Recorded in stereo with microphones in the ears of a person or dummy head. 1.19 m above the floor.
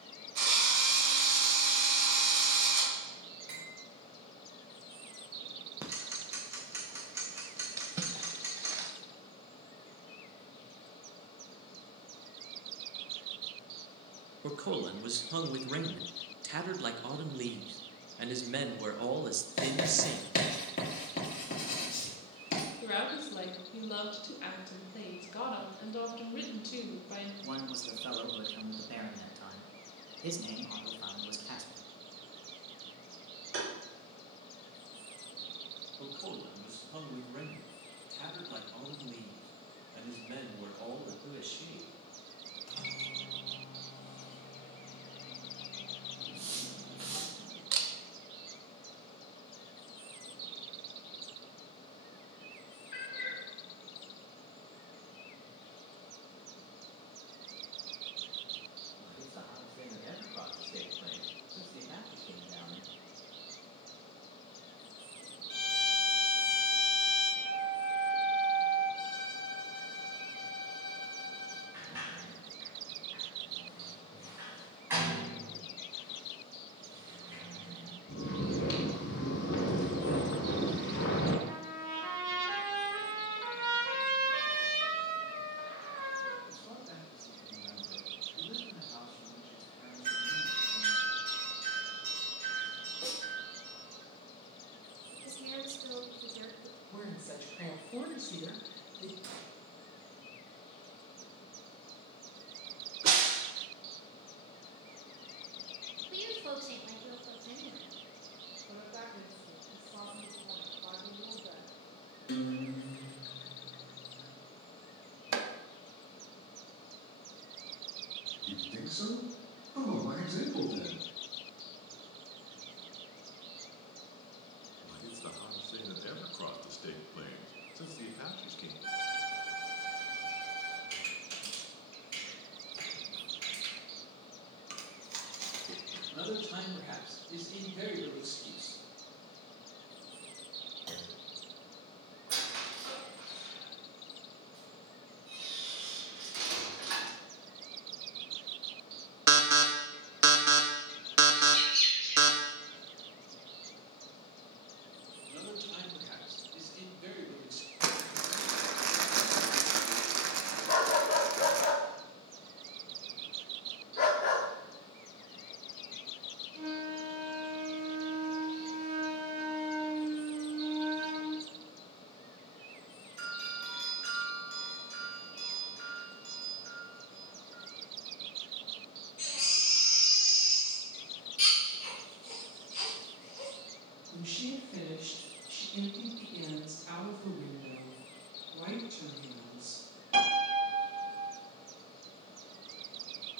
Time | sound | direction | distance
0.3 | a drill | 65° right (ahead or behind) | 4 m
3.5 | cutlery clinking | 65° right (ahead or behind) | 2.5 m
5.8 | ticking | 15° right (ahead or behind) | 0.8 m
7.8 | a splash | 15° right (ahead or behind) | 0.7 m
14.4 | a man speaking | 50° right (ahead or behind) | 0.7 m
19.6 | writing | 50° left (ahead or behind) | 1.9 m
22.8 | a woman speaking | 50° left (ahead or behind) | 1.3 m
27.4 | a man speaking | 90° right | 1.2 m
33.5 | tapping | 75° right (ahead or behind) | 2.5 m
36.0 | a man speaking | 40° right (ahead or behind) | 1.5 m
41.2 | a man speaking | 30° right (ahead or behind) | 1.6 m
42.7 | a microwave | 45° left (ahead or behind) | 1.2 m
46.2 | footsteps | 40° right (ahead or behind) | 3.5 m
47.7 | a camera shutter | 60° right (ahead or behind) | 0.8 m
52.9 | a cat meowing | 50° left (ahead or behind) | 1.4 m
59.0 | a man speaking | 15° right (ahead or behind) | 3.5 m
65.5 | a violin | 60° left (ahead or behind) | 0.9 m
67.4 | a flute | 55° right (ahead or behind) | 3 m
69.0 | a violin | 25° left (ahead or behind) | 1.5 m
71.7 | a sliding door | 15° right (ahead or behind) | 2.5 m
78.1 | snoring | 70° left (ahead or behind) | 2.5 m
81.5 | a trumpet | 75° right (ahead or behind) | 4 m
86.5 | a man speaking | 5° left (ahead or behind) | 3 m
90.0 | a doorbell | 45° right (ahead or behind) | 4 m
93.0 | a snare drum | 15° right (ahead or behind) | 3.5 m
95.2 | a woman speaking | 80° right | 1.4 m
96.9 | a woman speaking | 10° left (ahead or behind) | 2 m
99.2 | a gunshot | 60° right (ahead or behind) | 0.8 m
103.0 | a crack | 50° right (ahead or behind) | 3.5 m
106.1 | a woman speaking | 45° right (ahead or behind) | 0.8 m
108.7 | a woman speaking | 35° right (ahead or behind) | 0.8 m
112.3 | a guitar | 55° left (ahead or behind) | 1.1 m
115.3 | chopping | 75° right (ahead or behind) | 0.9 m
118.4 | a man speaking | 20° right (ahead or behind) | 2.5 m
124.8 | a man speaking | 85° left | 0.9 m
128.8 | a violin | 30° right (ahead or behind) | 1.6 m
130.9 | a pop | 60° right (ahead or behind) | 4 m
134.7 | chewing | 40° right (ahead or behind) | 1.2 m
136.1 | a man speaking | 15° right (ahead or behind) | 3 m
140.9 | a clunk | centre (ahead or behind) | 1.1 m
142.3 | a squeak | 70° right (ahead or behind) | 1.4 m
149.3 | an alarm | 10° right (ahead or behind) | 0.8 m
151.4 | a bird | 5° left (ahead or behind) | 1.3 m
155.3 | a man speaking | 50° right (ahead or behind) | 2 m
157.8 | crumpling | 85° right | 0.8 m
160.7 | a dog barking | 40° left (ahead or behind) | 1.0 m
166.5 | a flute | 70° right (ahead or behind) | 1.9 m
173.2 | a doorbell | 65° right (ahead or behind) | 1.9 m
179.2 | a baby crying | 40° left (ahead or behind) | 1.4 m
184.1 | a woman speaking | 60° right (ahead or behind) | 2.5 m
190.1 | a piano | 40° right (ahead or behind) | 3 m